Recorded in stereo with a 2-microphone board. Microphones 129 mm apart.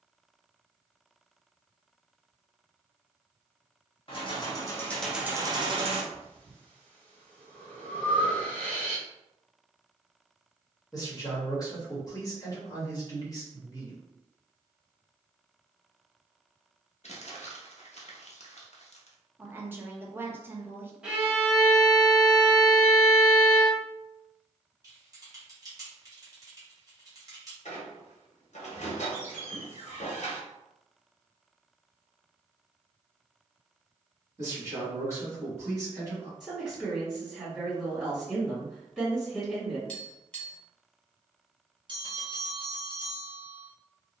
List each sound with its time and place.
4.1 s keys jangling: 45° left (ahead or behind), 1.0 m; by 6.0 s 55° right (ahead or behind), 0.8 m
6.1 s breathing: 15° left (ahead or behind), 1.0 m
10.9 s a man speaking: 30° left (ahead or behind), 1.1 m
17.0 s crumpling: 60° left (ahead or behind), 0.6 m
19.4 s a woman speaking: 15° right (ahead or behind), 0.6 m
21.0 s a violin: 5° right (ahead or behind), 0.9 m
24.8 s typing on a keyboard: 30° right (ahead or behind), 1.3 m
27.6 s a squeak: 70° left (ahead or behind), 1.0 m
34.4 s a man speaking: 25° right (ahead or behind), 1.7 m
36.4 s a man speaking: 5° left (ahead or behind), 1.8 m
39.9 s tapping: 10° left (ahead or behind), 0.8 m
41.9 s a bell: 40° right (ahead or behind), 0.9 m